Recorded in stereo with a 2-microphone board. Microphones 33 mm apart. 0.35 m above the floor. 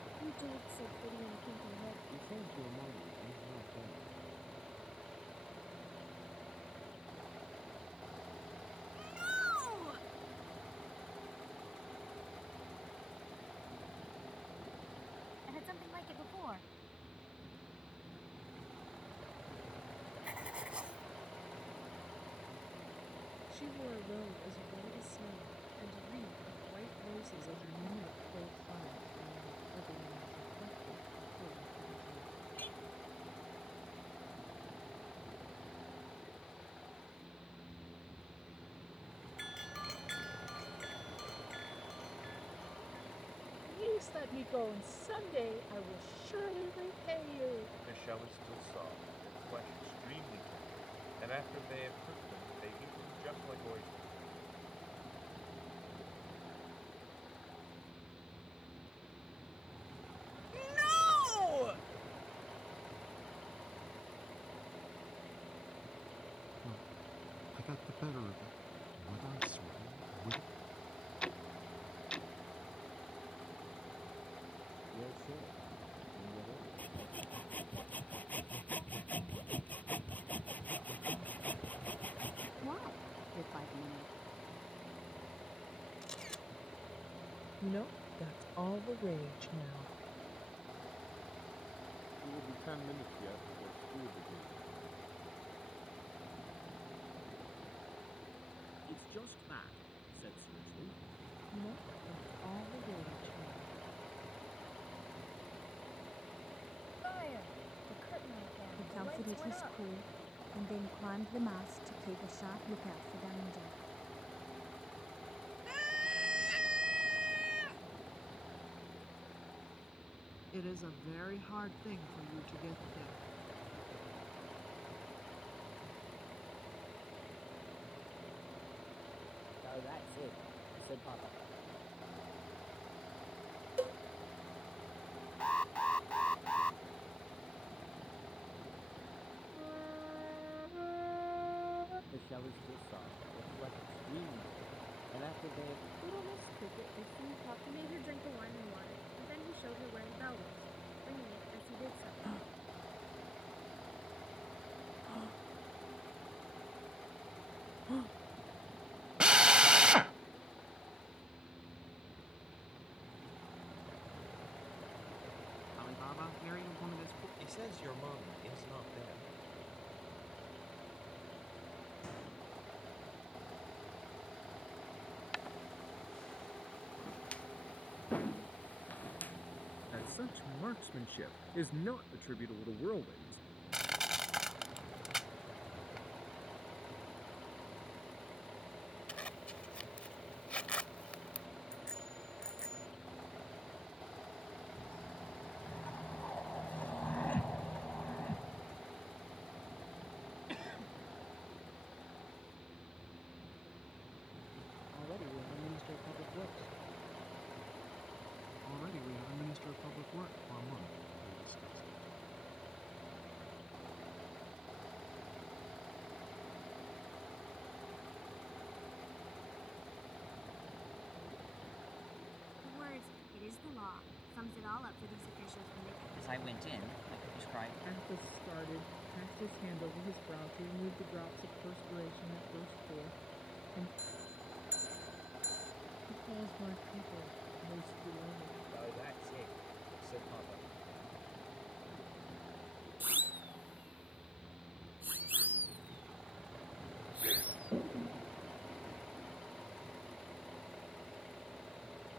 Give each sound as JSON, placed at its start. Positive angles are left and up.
{"t": 0.2, "sound": "a woman speaking", "side_deg": 70}
{"t": 2.1, "sound": "a man speaking", "side_deg": -65}
{"t": 8.9, "sound": "a shout", "side_deg": -30}
{"t": 15.5, "sound": "a woman speaking", "side_deg": -60}
{"t": 20.2, "sound": "writing", "side_deg": -40}
{"t": 23.5, "sound": "a woman speaking", "side_deg": -10}
{"t": 27.3, "sound": "a woman speaking", "side_deg": 30}
{"t": 32.5, "sound": "a clink", "side_deg": 70}
{"t": 39.4, "sound": "a doorbell", "side_deg": -10}
{"t": 43.7, "sound": "a woman speaking", "side_deg": -5}
{"t": 47.9, "sound": "a man speaking", "side_deg": -40}
{"t": 60.5, "sound": "a shout", "side_deg": -25}
{"t": 66.6, "sound": "a man speaking", "side_deg": -40}
{"t": 69.4, "sound": "ticking", "side_deg": 25}
{"t": 74.9, "sound": "a man speaking", "side_deg": -25}
{"t": 76.8, "sound": "sawing", "side_deg": 55}
{"t": 82.6, "sound": "a woman speaking", "side_deg": -25}
{"t": 86.0, "sound": "a camera shutter", "side_deg": 25}
{"t": 87.6, "sound": "a woman speaking", "side_deg": 30}
{"t": 92.2, "sound": "a man speaking", "side_deg": 50}
{"t": 98.9, "sound": "a man speaking", "side_deg": 75}
{"t": 101.5, "sound": "a woman speaking", "side_deg": 45}
{"t": 107.0, "sound": "a woman speaking", "side_deg": 50}
{"t": 108.8, "sound": "a woman speaking", "side_deg": -10}
{"t": 115.7, "sound": "a scream", "side_deg": -25}
{"t": 120.5, "sound": "a woman speaking", "side_deg": 35}
{"t": 129.6, "sound": "a man speaking", "side_deg": 65}
{"t": 133.8, "sound": "a cowbell", "side_deg": -65}
{"t": 135.4, "sound": "an alarm", "side_deg": 40}
{"t": 139.5, "sound": "a flute", "side_deg": -60}
{"t": 142.1, "sound": "a man speaking", "side_deg": 75}
{"t": 146.0, "sound": "a woman speaking", "side_deg": -80}
{"t": 147.7, "sound": "a woman speaking", "side_deg": -65}
{"t": 152.2, "sound": "a gasp", "side_deg": 20}
{"t": 159.2, "sound": "a drill", "side_deg": -30}
{"t": 165.8, "sound": "a man speaking", "side_deg": 60}
{"t": 167.4, "sound": "a man speaking", "side_deg": -15}
{"t": 172.0, "sound": "a gunshot", "side_deg": 25}
{"t": 175.3, "sound": "footsteps", "side_deg": 15}
{"t": 179.9, "sound": "a man speaking", "side_deg": 75}
{"t": 183.7, "sound": "crushing", "side_deg": -15}
{"t": 189.1, "sound": "a zipper", "side_deg": 40}
{"t": 191.7, "sound": "a bicycle bell", "side_deg": 15}
{"t": 194.8, "sound": "a whoosh", "side_deg": 55}
{"t": 200.5, "sound": "a cough", "side_deg": -20}
{"t": 204.9, "sound": "a man speaking", "side_deg": 30}
{"t": 208.7, "sound": "a man speaking", "side_deg": 15}
{"t": 210.5, "sound": "a man speaking", "side_deg": 50}
{"t": 222.6, "sound": "a woman speaking", "side_deg": -10}
{"t": 226.2, "sound": "a man speaking", "side_deg": 20}
{"t": 227.8, "sound": "a woman speaking", "side_deg": 55}
{"t": 234.0, "sound": "a bell", "side_deg": -70}
{"t": 236.1, "sound": "a woman speaking", "side_deg": -15}
{"t": 238.7, "sound": "a man speaking", "side_deg": 20}
{"t": 243.0, "sound": "a siren", "side_deg": -65}
{"t": 247.7, "sound": "a toilet flushing", "side_deg": -60}